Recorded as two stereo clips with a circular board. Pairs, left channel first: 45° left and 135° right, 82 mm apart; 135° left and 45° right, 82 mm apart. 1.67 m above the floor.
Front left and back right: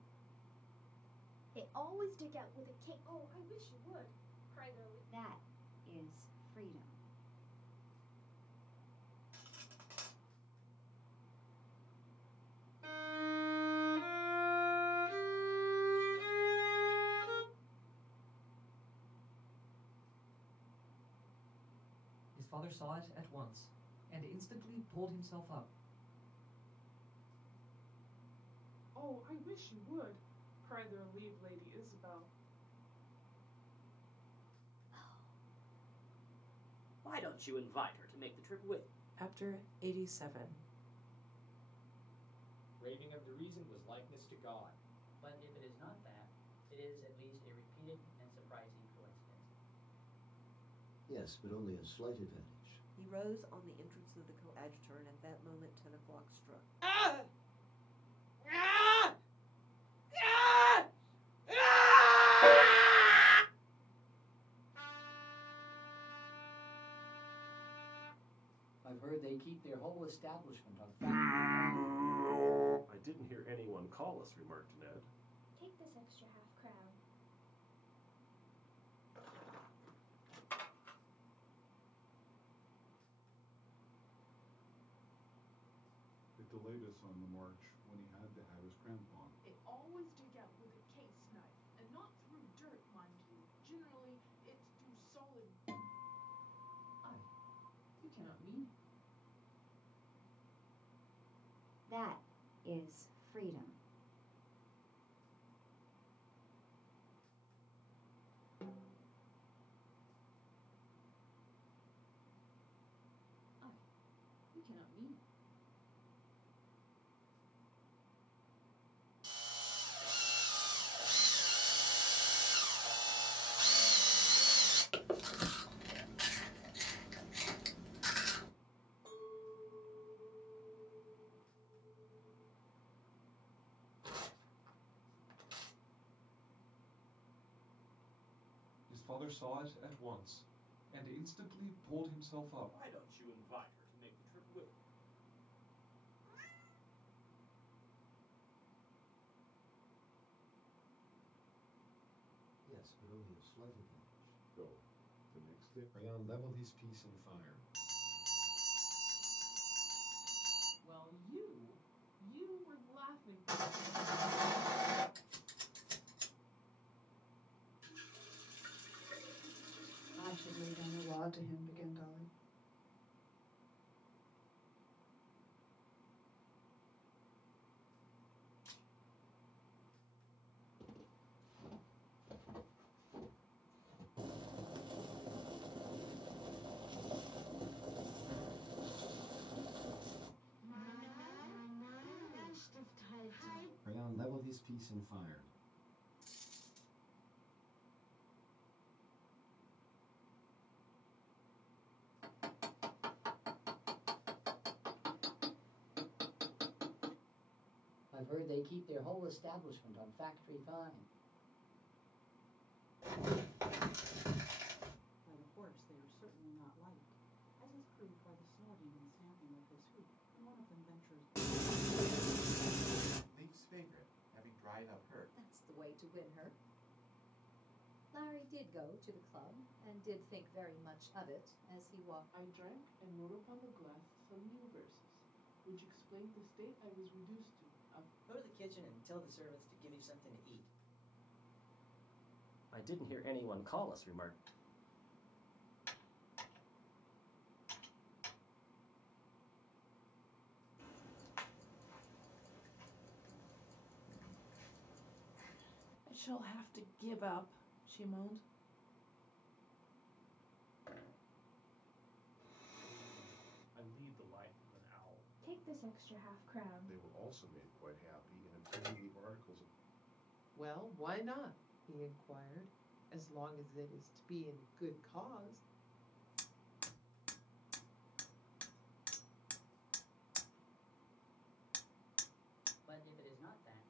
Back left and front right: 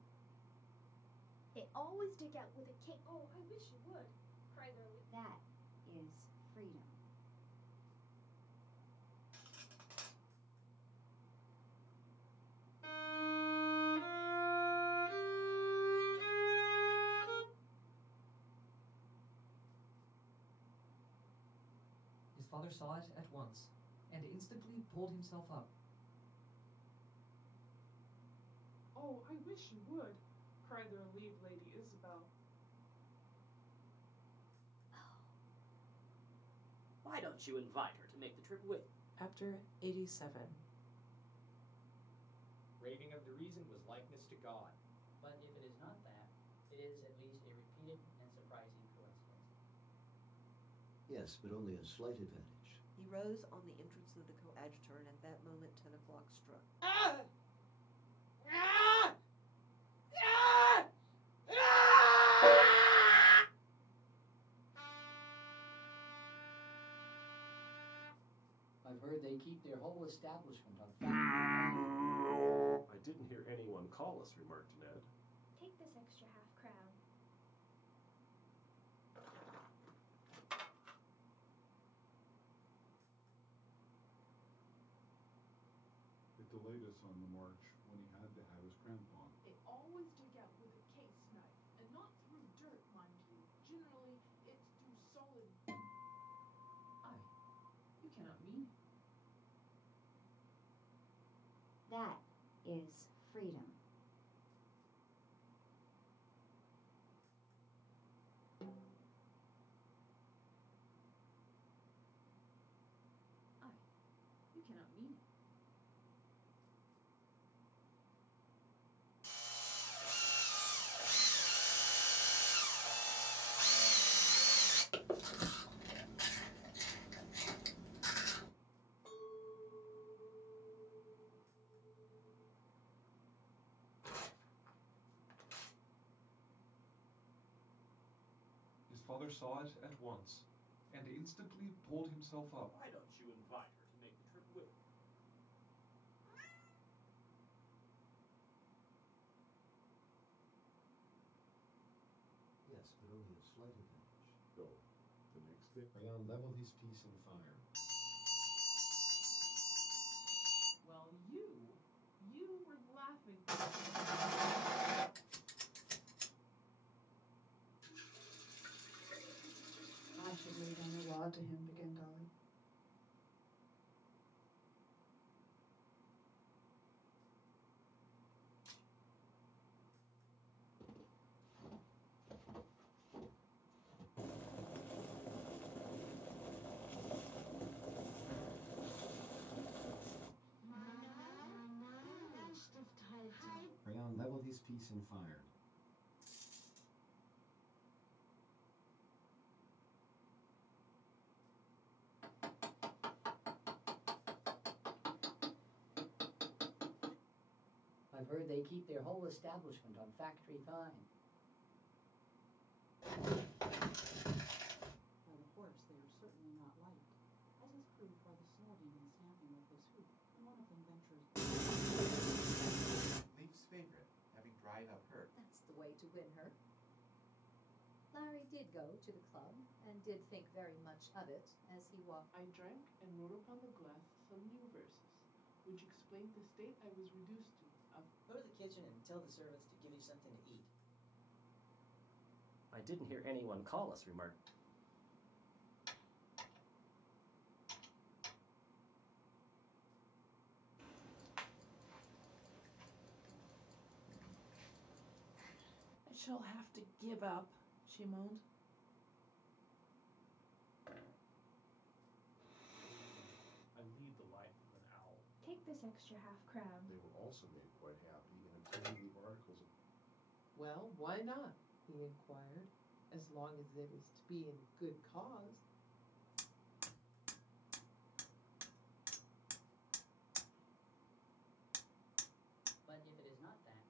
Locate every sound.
1.6 s a woman speaking: 170° right, 0.5 m; by 3.0 s 175° left, 1.1 m
3.0 s a woman speaking: 120° left, 1.5 m
5.1 s a woman speaking: 55° right, 0.6 m
9.3 s cutlery clinking: 95° right, 0.8 m
12.8 s a violin: 175° right, 2 m
22.4 s a man speaking: 160° left, 1.7 m
28.9 s a woman speaking: 170° left, 1.2 m
34.9 s whispering: straight behind, 1.7 m
37.0 s a man speaking: 5° right, 0.7 m
39.2 s a woman speaking: 175° left, 0.6 m
42.8 s a man speaking: 60° left, 1.0 m
45.2 s a man speaking: 115° left, 1.5 m
51.1 s a man speaking: 35° left, 1.0 m
53.0 s a woman speaking: 165° right, 0.5 m
56.8 s a scream: 130° left, 0.9 m
62.4 s a piano: 120° left, 0.9 m
64.8 s a trumpet: 105° left, 1.8 m
68.8 s a man speaking: 105° left, 1.3 m
71.0 s singing: 115° right, 0.5 m
72.9 s a man speaking: 170° left, 0.7 m
75.6 s a woman speaking: 120° right, 0.9 m
79.2 s footsteps: 110° left, 1.7 m; by 80.4 s 35° right, 1.6 m
80.5 s dishes clattering: 20° left, 0.7 m
86.4 s a man speaking: 145° left, 0.8 m
89.4 s a woman speaking: 130° left, 1.6 m
95.7 s a guitar: 75° right, 0.9 m
97.0 s a woman speaking: 125° right, 1.7 m
101.9 s a woman speaking: 175° left, 0.5 m
108.6 s a snare drum: 110° left, 0.6 m
113.6 s a woman speaking: 120° right, 0.7 m
119.2 s a drill: 165° right, 0.9 m
124.9 s chewing: 130° left, 0.9 m
129.1 s a clink: 150° right, 1.6 m
134.0 s tearing paper: 165° right, 0.9 m
138.9 s a man speaking: 155° right, 1.3 m
142.7 s a man speaking: straight behind, 1.9 m
146.2 s a cat meowing: 155° right, 1.8 m
152.7 s a man speaking: 170° right, 1.9 m
154.6 s a man speaking: 95° right, 0.7 m
155.9 s a man speaking: 140° left, 1.4 m
157.7 s a bell: 150° left, 1.5 m
160.8 s a woman speaking: 165° right, 1.8 m
163.5 s sawing: 120° right, 1.9 m
165.2 s scissors: 150° right, 1.4 m
167.8 s a running tap: 170° left, 1.8 m
170.2 s a woman speaking: 120° left, 1.3 m
178.7 s a camera shutter: 100° left, 1.6 m
180.8 s footsteps: 125° left, 1.7 m; by 184.1 s 125° right, 2 m
184.2 s boiling: 160° right, 0.6 m
190.4 s a cupboard door: 90° left, 2.0 m
193.8 s a man speaking: 175° right, 2 m
196.2 s a dropped coin: 25° right, 1.3 m
202.2 s hammering: 175° right, 1.5 m
208.1 s a man speaking: 105° right, 1.2 m
213.0 s tearing paper: 175° left, 1.7 m
215.3 s a woman speaking: 20° right, 0.8 m
221.3 s frying: 90° left, 1.6 m
223.3 s a man speaking: 95° right, 1.2 m
225.3 s a woman speaking: straight behind, 0.9 m
232.3 s a woman speaking: 125° right, 1.2 m
238.3 s a man speaking: 115° left, 1.3 m
242.7 s a man speaking: straight ahead, 0.6 m
244.5 s typing on a keyboard: 110° left, 1.2 m
250.8 s ticking: 25° left, 0.6 m
256.1 s a woman speaking: 5° right, 0.6 m
260.9 s a dropped coin: 25° left, 1.7 m
262.4 s snoring: 20° left, 1.3 m
263.8 s a man speaking: 175° left, 1.2 m
265.4 s a woman speaking: 135° right, 0.7 m
266.8 s a man speaking: 150° left, 1.0 m
268.6 s an alarm: 175° right, 2 m
270.6 s a woman speaking: 135° left, 0.8 m
276.4 s hammering: 10° right, 0.6 m
282.9 s a man speaking: 105° left, 1.5 m